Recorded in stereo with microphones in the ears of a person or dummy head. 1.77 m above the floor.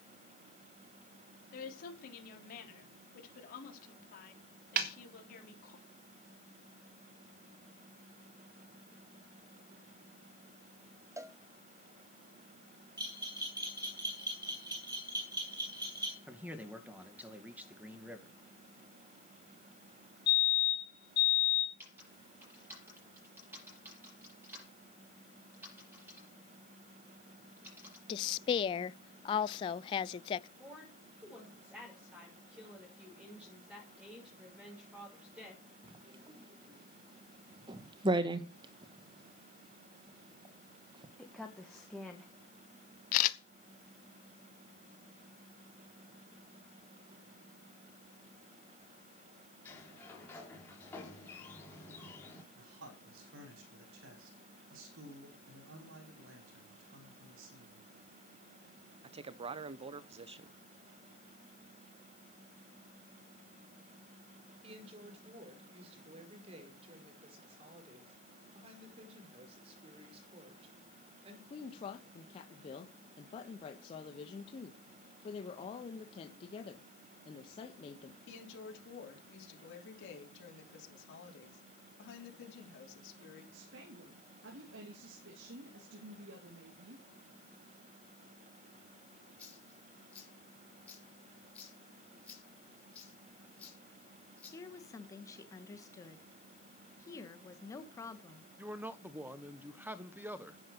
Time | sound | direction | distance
1.5 | a woman speaking | 55° left (ahead or behind) | 4 m
4.8 | a snare drum | 55° right (ahead or behind) | 1.8 m
11.2 | a cowbell | 15° right (ahead or behind) | 0.7 m
13.0 | a bell | 25° right (ahead or behind) | 2.5 m
16.3 | a man speaking | 5° right (ahead or behind) | 2.5 m
20.3 | a fire alarm | 75° left (ahead or behind) | 4 m
21.8 | typing on a keyboard | 10° right (ahead or behind) | 7.5 m
28.1 | a woman speaking | 30° left (ahead or behind) | 0.6 m
30.6 | a woman speaking | 5° right (ahead or behind) | 6 m
35.8 | writing | 30° right (ahead or behind) | 1.5 m
41.2 | a woman speaking | 5° left (ahead or behind) | 1.8 m
43.1 | a camera shutter | 55° left (ahead or behind) | 1.0 m
49.6 | a sliding door | 15° left (ahead or behind) | 4.5 m
52.5 | a man speaking | 85° right | 5.5 m
59.0 | a man speaking | 30° right (ahead or behind) | 0.9 m
64.6 | a woman speaking | 40° right (ahead or behind) | 5 m
71.5 | a woman speaking | 35° left (ahead or behind) | 1.5 m
78.3 | a woman speaking | 75° left (ahead or behind) | 4.5 m
83.5 | a woman speaking | 85° right | 3 m
89.4 | a dropped coin | 10° left (ahead or behind) | 4 m
94.5 | a woman speaking | 20° left (ahead or behind) | 1.4 m
98.6 | a man speaking | 10° right (ahead or behind) | 1.1 m